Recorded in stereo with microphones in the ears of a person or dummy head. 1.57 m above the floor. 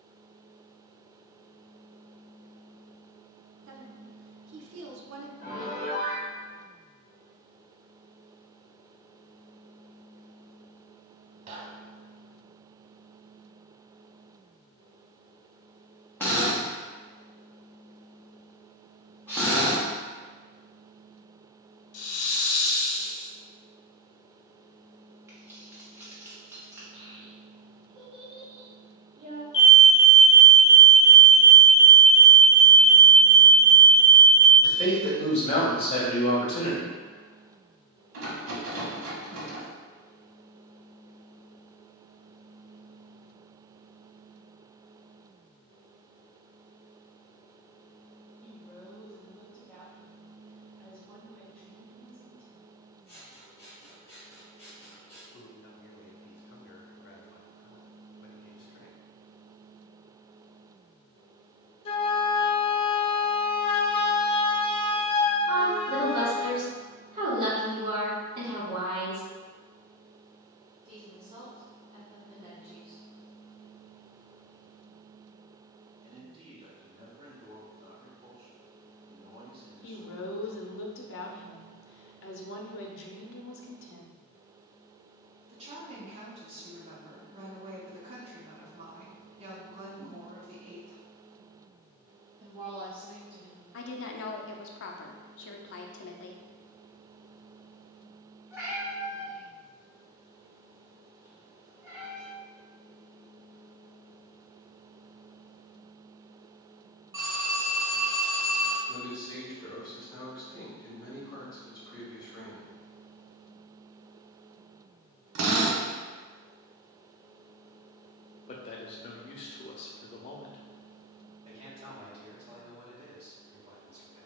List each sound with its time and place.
3.7 s a woman speaking: 85° right, 0.8 m
5.4 s a piano: 30° left (ahead or behind), 1.6 m
11.5 s knocking: 40° right (ahead or behind), 0.6 m
16.2 s a drill: 10° left (ahead or behind), 0.8 m
21.9 s a hiss: 45° left (ahead or behind), 0.8 m
25.3 s keys jangling: 10° right (ahead or behind), 0.5 m
26.9 s a child speaking: 40° right (ahead or behind), 1.1 m
29.5 s a fire alarm: 25° left (ahead or behind), 0.7 m
34.6 s a man speaking: 35° left (ahead or behind), 1.3 m
38.1 s a rattle: 75° right (ahead or behind), 1.2 m
48.4 s a woman speaking: centre (ahead or behind), 1.2 m
53.0 s scissors: 30° left (ahead or behind), 2.0 m
55.3 s a man speaking: 60° left (ahead or behind), 0.8 m
61.9 s a flute: 35° left (ahead or behind), 0.5 m
65.5 s a woman speaking: 30° right (ahead or behind), 1.7 m
70.8 s a woman speaking: 35° right (ahead or behind), 1.0 m
76.0 s a man speaking: 30° right (ahead or behind), 1.2 m
79.8 s a woman speaking: 70° left (ahead or behind), 0.7 m
85.5 s a woman speaking: 40° right (ahead or behind), 1.3 m
90.0 s a thud: 5° left (ahead or behind), 1.6 m
92.4 s a woman speaking: 20° right (ahead or behind), 0.7 m
93.7 s a woman speaking: 75° left (ahead or behind), 0.5 m
98.5 s a cat meowing: 10° right (ahead or behind), 1.3 m
107.1 s a phone ringing: 15° right (ahead or behind), 1.5 m
108.9 s a man speaking: 25° left (ahead or behind), 1.8 m
115.3 s a drill: 65° right (ahead or behind), 0.7 m
118.5 s a man speaking: 40° left (ahead or behind), 0.5 m
121.5 s a man speaking: 40° right (ahead or behind), 1.7 m